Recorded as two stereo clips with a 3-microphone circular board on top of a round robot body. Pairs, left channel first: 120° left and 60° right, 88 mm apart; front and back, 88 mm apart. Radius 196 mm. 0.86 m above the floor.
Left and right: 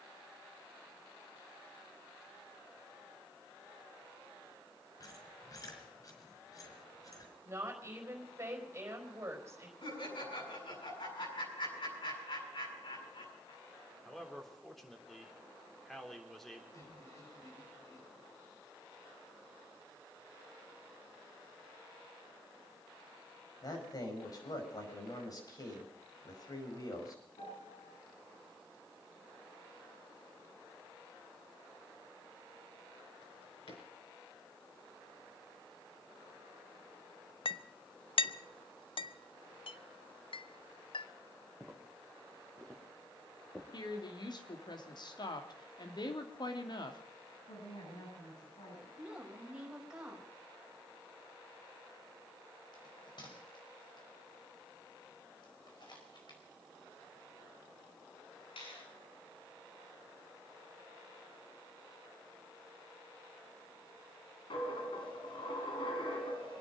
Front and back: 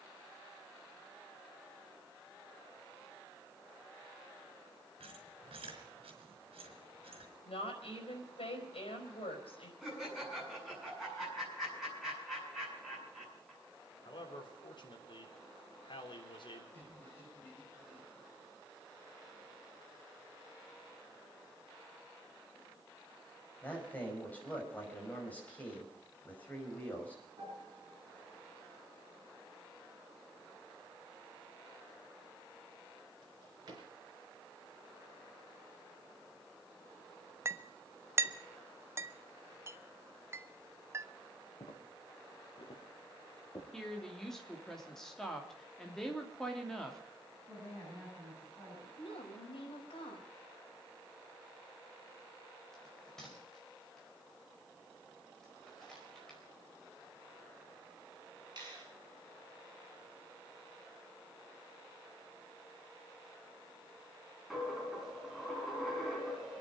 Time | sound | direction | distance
5.0 | a squeak | 170° left | 3.5 m
7.5 | a woman speaking | 5° left | 4.5 m
9.8 | laughter | 95° left | 9 m
14.1 | a man speaking | 35° left | 3.5 m
16.7 | laughter | 75° left | 8 m
23.6 | a man speaking | 75° left | 5.5 m
27.4 | a piano | 145° left | 8 m
33.2 | a drawer | 130° left | 4 m
37.5 | a clink | 120° left | 0.7 m
41.6 | footsteps | 30° left | 4.5 m
43.7 | a woman speaking | 85° left | 2.5 m
47.5 | a woman speaking | 105° left | 9.5 m
49.0 | a woman speaking | 20° left | 5 m
52.7 | a bell | 85° left | 5 m
58.6 | a finger snap | 135° left | 7.5 m
64.5 | a dropped coin | 90° left | 3 m